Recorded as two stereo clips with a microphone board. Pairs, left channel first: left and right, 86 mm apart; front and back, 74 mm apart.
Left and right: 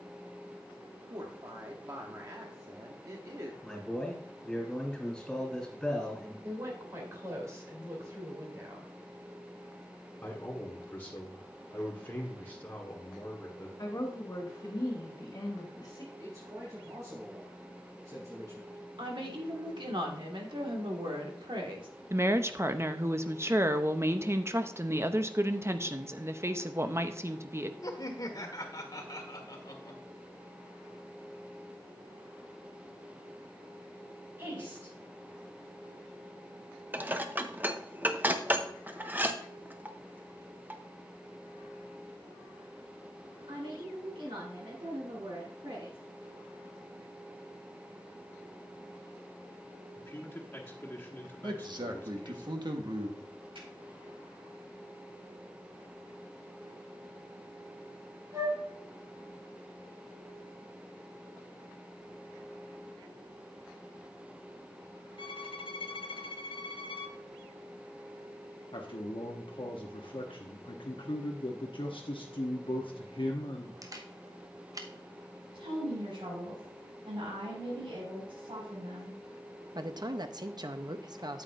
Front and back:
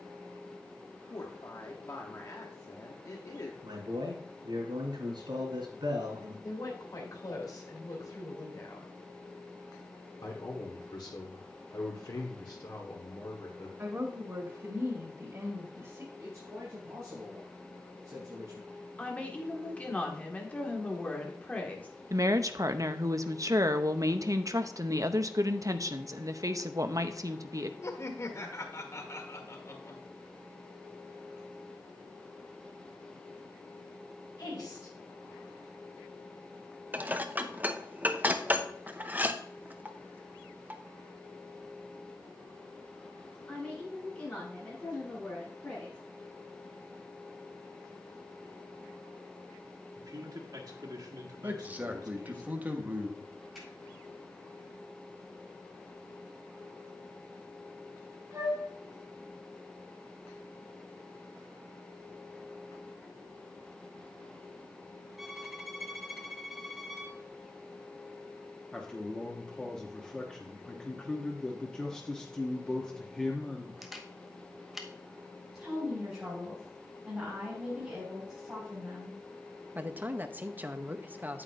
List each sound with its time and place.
1.1 s a woman speaking: 45° right, 1.1 m
3.6 s a man speaking: 175° left, 4 m
6.4 s a woman speaking: 35° right, 3 m
10.2 s a man speaking: 25° left, 1.4 m
13.8 s a woman speaking: 130° left, 1.7 m
16.2 s a man speaking: 130° right, 3 m
19.0 s a woman speaking: 70° right, 1.8 m
22.1 s a woman speaking: 145° right, 0.6 m
27.8 s laughter: 45° left, 1.6 m
34.4 s a woman speaking: 40° right, 4.5 m
36.9 s dishes clattering: 140° right, 0.7 m
43.5 s a woman speaking: 75° right, 5.5 m
49.9 s a man speaking: 155° left, 1.8 m
51.4 s a man speaking: 115° right, 1.2 m
53.5 s a finger snap: 95° right, 5.5 m
58.3 s a flute: 135° right, 4 m
65.2 s a violin: 95° left, 0.9 m
68.7 s a man speaking: 80° left, 0.9 m
73.8 s a camera shutter: 95° right, 1.0 m
75.5 s a woman speaking: 105° right, 5 m
79.8 s a man speaking: 120° right, 0.7 m